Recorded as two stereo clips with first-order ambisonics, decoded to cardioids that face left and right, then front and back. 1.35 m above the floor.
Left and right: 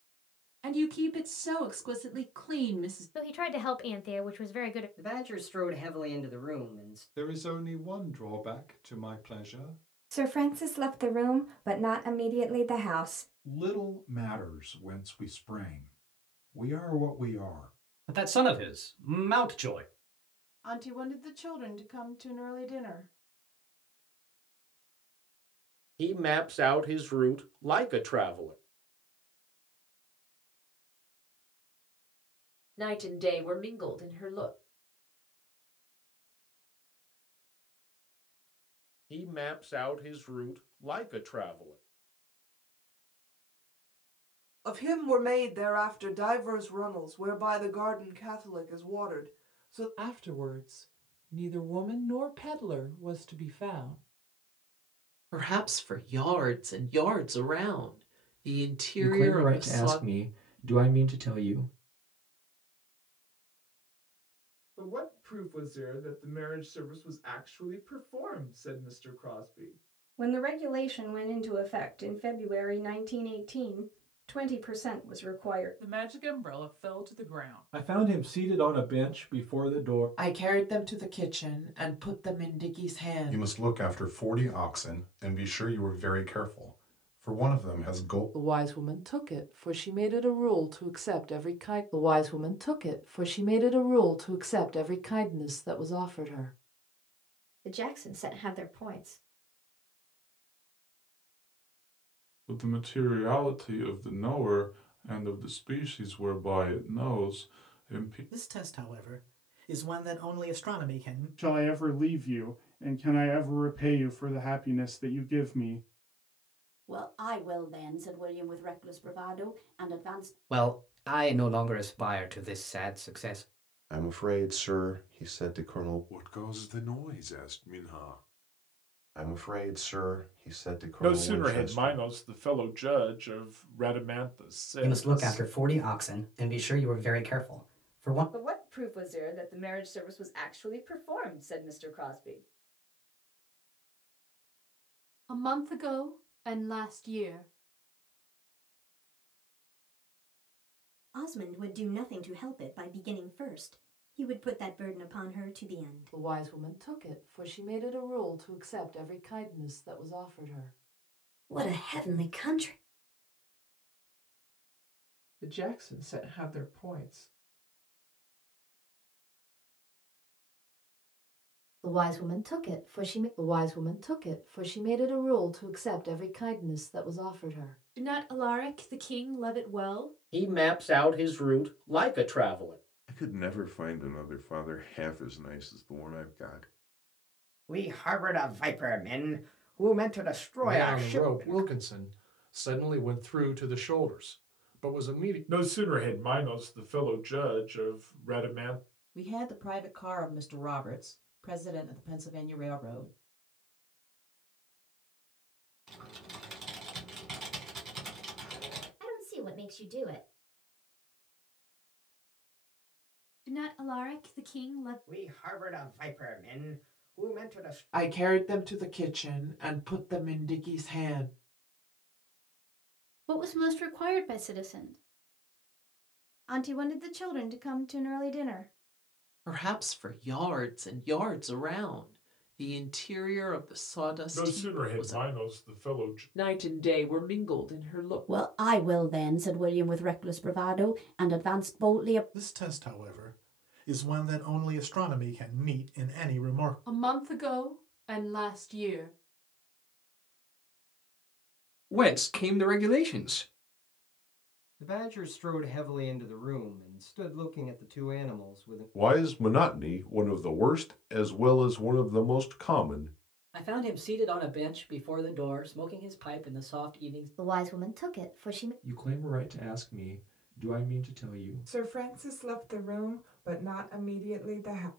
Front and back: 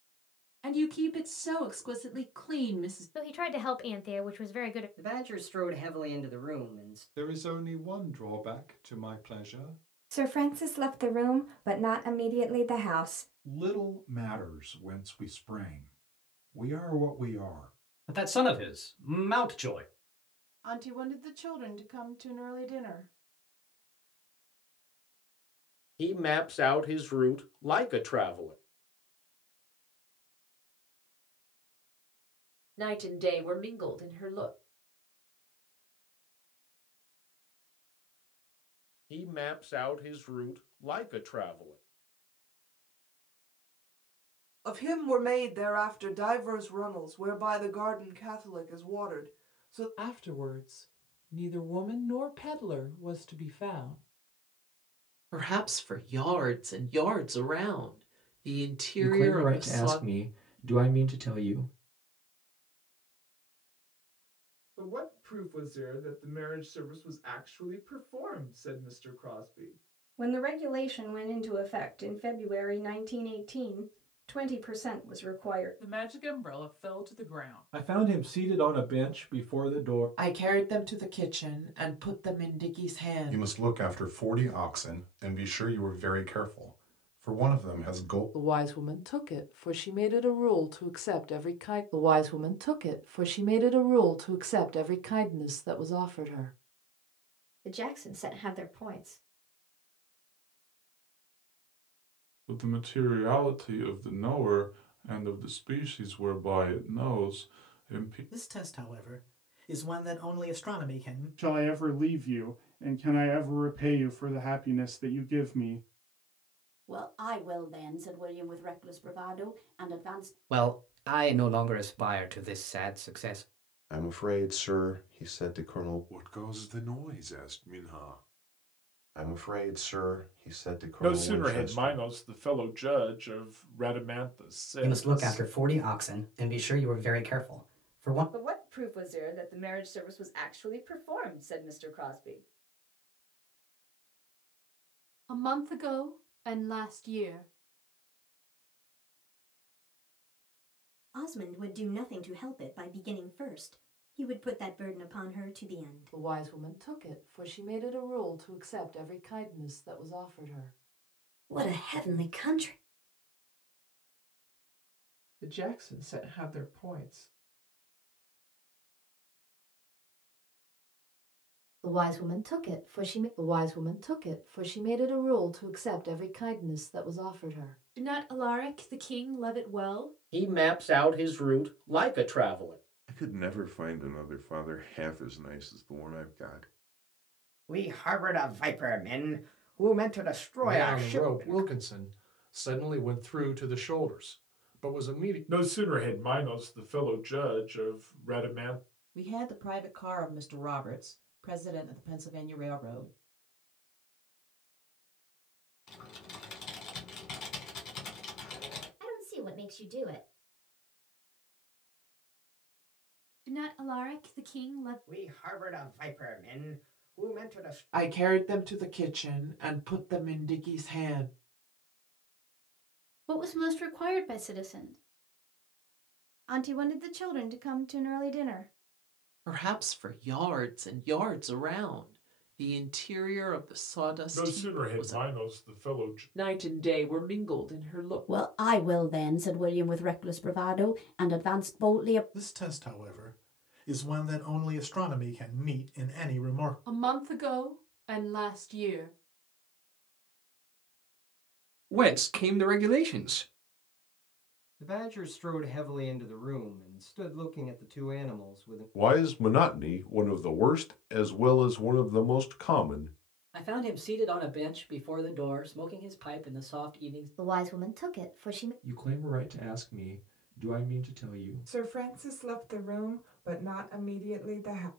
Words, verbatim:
And you keep it so exquisitely clean, Missus So he tried to help Anthea, which was very good. The Badger strode heavily into the room and... There is only one drawback to my pleasure. Sir Francis left the room, but not immediately the house. Little matters whence we sprang. We are what we are. But that son of his, Mountjoy. Auntie wanted the children to come to an early dinner. He maps out his route like a traveler. Night and day were mingled in her look. He maps out his route like a traveler. Of him were made thereafter divers runnels, whereby the garden Catholic is watered. So afterwards, neither woman nor peddler was to be found. Perhaps for yards and yards around, the interior... You claim the right to ask me, do I mean to tell you? But what proof was there that the marriage service was actually performed, said Mister Crosby. When the regulation went into effect in February nineteen eighteen, twenty percent was required. The magic umbrella fell to the ground. I found him seated on a bench before the door. I carried them to the kitchen and put them in Dickie's hand. You must look after forty oxen and be sure you are very careful, for one of them has gold. The wise woman took it, for she made it a rule to accept every kind. The wise woman took it, for she made it a rule to accept every kindness that was offered her. The Jackson set had their points. But the materiality of the knower and of the species whereby it knows. This test, however, is one that only astronomy can. Shall I ever leave you, and can I ever repay you for the happiness that you give me? Well, I will then, said William with reckless bravado, and advanced. Well, I no longer aspire to this sad success. I'm afraid, sir, he said to Colonel. What causes the noise? asked Minha. I'm afraid, sir, he said to Colonel. No sooner had Minos, the fellow judge of Rhadamanthus, said, you must look after forty oxen, and be sure you are very careful. For one. But what proof was there that the marriage service was actually performed, said Mister Crosby. A month ago and last year. Osmond would do nothing to help it by beginning first. He would put that burden upon her to the end. The wise woman took it, for she made it a rule to accept every kindness that was offered her. What a heavenly country! The Jackson set had their points. The wise woman took it, for she the wise woman took it, for she made it a rule to accept every kindness that was offered her. Do not Alaric the king love it well? He maps out his route like a traveler. I could never find another father half as nice as the one I've got. We harbored a viper, men, who meant to destroy our ship. Rope, Wilkinson suddenly went through to the shoulders, but was immediately... No sooner had Minos, the fellow judge of Rhadamanthus... We had the private car of Mister Roberts, president of the Pennsylvania Railroad. I don't see what makes you do it. Do not Alaric the king love... We harbored a viper, men, who meant to destroy... I carried them to the kitchen and put them in Dickie's hand. What was most required by citizens? Auntie wanted the children to come to an early dinner. Perhaps for yards and yards around, the interior of the sawdust no sooner had Minos, the fellow... Night and day were mingled in her look. Well, I will then, said William with reckless bravado, and advanced boldly up... This test, however, is one that only astronomy can meet in any remark. A month ago and last year. Whence came the regulations? The Badger strode heavily into the room and stood looking at the two animals with an... Why is monotony one of the worst as well as one of the most common? I found him seated on a bench before the door, smoking his pipe in the soft evenings. The wise woman took it, for she... You claim a right to ask me. Do I mean to tell you? Sir Francis left the room, but not immediately the house.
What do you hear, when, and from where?
0.6 s a woman speaking: 110° right, 1.1 m
3.1 s a woman speaking: 50° left, 0.5 m
5.0 s a man speaking: 170° left, 1.2 m
7.2 s a man speaking: 175° right, 0.9 m
10.1 s a woman speaking: 155° right, 0.7 m
13.4 s a man speaking: 135° left, 0.8 m
18.1 s a man speaking: 80° right, 0.9 m
20.6 s a woman speaking: 175° left, 0.8 m
26.0 s a man speaking: 50° right, 0.6 m
32.8 s a woman speaking: straight behind, 1.5 m
39.1 s a man speaking: 20° left, 0.5 m
44.6 s a woman speaking: 140° right, 1.1 m
50.0 s a woman speaking: 45° right, 0.7 m
55.3 s a woman speaking: 125° right, 1.1 m
59.0 s a man speaking: 125° right, 1.2 m
64.8 s a woman speaking: 160° right, 1.4 m
70.2 s a woman speaking: 130° right, 1.6 m
75.8 s a woman speaking: 70° right, 0.8 m
77.7 s a man speaking: 140° right, 0.7 m
80.2 s a woman speaking: straight behind, 1.6 m
83.3 s a man speaking: 165° left, 1.0 m
88.3 s a woman speaking: 30° right, 0.5 m
91.9 s a woman speaking: straight behind, 0.7 m
97.7 s a woman speaking: 125° right, 1.1 m
102.5 s a man speaking: 175° right, 1.0 m
108.3 s a man speaking: 90° right, 0.7 m
111.4 s a man speaking: straight behind, 1.8 m
116.9 s a woman speaking: 140° right, 1.1 m
120.5 s a man speaking: 170° right, 0.6 m
123.9 s a man speaking: 40° right, 0.8 m
126.1 s a man speaking: 110° left, 0.6 m
129.2 s a man speaking: 170° right, 1.5 m
131.0 s a man speaking: 120° right, 0.6 m
134.8 s a man speaking: 160° right, 1.4 m
138.3 s a woman speaking: straight behind, 1.1 m
145.3 s a woman speaking: 155° right, 0.9 m
151.1 s a woman speaking: 120° right, 1.3 m
156.1 s a woman speaking: 135° right, 1.3 m
161.5 s a woman speaking: 175° right, 1.5 m
165.4 s a woman speaking: 170° right, 1.7 m
171.8 s a woman speaking: 160° right, 1.4 m
173.4 s a woman speaking: 165° right, 1.2 m
178.0 s a woman speaking: 130° right, 1.1 m
180.3 s a man speaking: 175° left, 1.2 m
183.1 s a man speaking: 140° left, 0.5 m
187.7 s a man speaking: 165° right, 0.5 m
190.6 s a man speaking: 125° right, 0.9 m
195.5 s a man speaking: 120° right, 1.6 m
199.2 s a woman speaking: straight behind, 1.7 m
205.9 s typing on a keyboard: 30° right, 1.3 m
209.0 s a woman speaking: 145° right, 1.5 m
213.5 s a woman speaking: 165° left, 1.2 m
215.1 s a man speaking: 145° right, 1.3 m
217.9 s a woman speaking: 175° left, 0.9 m
223.3 s a woman speaking: 110° right, 0.8 m
226.5 s a woman speaking: 175° right, 0.7 m
229.5 s a woman speaking: straight behind, 0.7 m
234.3 s a man speaking: 175° right, 1.5 m
236.3 s a woman speaking: 95° left, 0.5 m
238.3 s a woman speaking: 35° right, 0.9 m
242.3 s a man speaking: 95° right, 0.8 m
246.9 s a woman speaking: 175° right, 1.0 m
251.9 s a man speaking: 160° left, 0.6 m
254.8 s a man speaking: 85° left, 0.9 m
258.9 s a man speaking: 30° left, 0.5 m
263.5 s a man speaking: 130° right, 1.3 m
267.4 s a woman speaking: 140° right, 0.9 m
268.8 s a man speaking: 165° right, 1.0 m
271.7 s a woman speaking: 145° right, 1.5 m